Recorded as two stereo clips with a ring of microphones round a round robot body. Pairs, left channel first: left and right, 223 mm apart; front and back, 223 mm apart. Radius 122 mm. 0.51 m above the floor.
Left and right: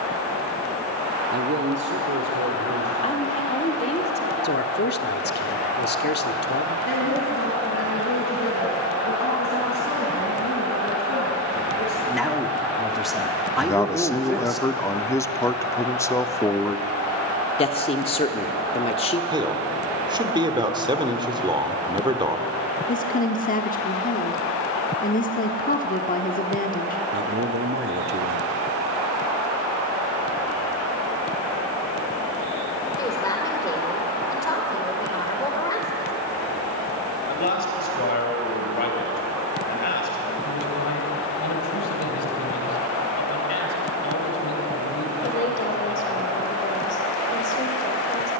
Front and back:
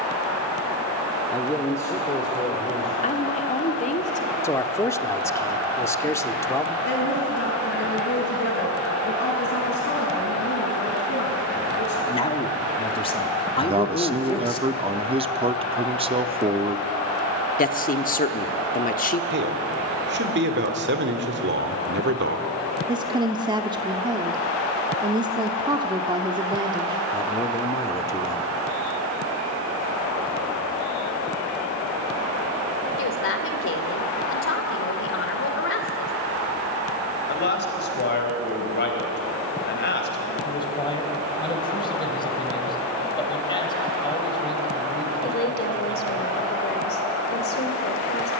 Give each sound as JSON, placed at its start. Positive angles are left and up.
{"t": 1.3, "sound": "a man speaking", "azimuth_deg": -85, "distance_m": 0.9}
{"t": 3.0, "sound": "a woman speaking", "azimuth_deg": 40, "distance_m": 1.7}
{"t": 4.4, "sound": "a man speaking", "azimuth_deg": 75, "distance_m": 1.1}
{"t": 6.8, "sound": "a woman speaking", "azimuth_deg": 40, "distance_m": 5.5}
{"t": 12.1, "sound": "a man speaking", "azimuth_deg": -5, "distance_m": 1.3}
{"t": 13.6, "sound": "a man speaking", "azimuth_deg": 155, "distance_m": 0.7}
{"t": 17.6, "sound": "a man speaking", "azimuth_deg": 35, "distance_m": 1.0}
{"t": 19.3, "sound": "a man speaking", "azimuth_deg": -155, "distance_m": 1.5}
{"t": 22.9, "sound": "a woman speaking", "azimuth_deg": 120, "distance_m": 1.0}
{"t": 27.1, "sound": "a man speaking", "azimuth_deg": -70, "distance_m": 1.0}
{"t": 33.0, "sound": "a woman speaking", "azimuth_deg": 15, "distance_m": 2.0}
{"t": 37.3, "sound": "a man speaking", "azimuth_deg": 40, "distance_m": 3.5}
{"t": 40.4, "sound": "a man speaking", "azimuth_deg": 70, "distance_m": 3.5}
{"t": 45.2, "sound": "a woman speaking", "azimuth_deg": 35, "distance_m": 2.5}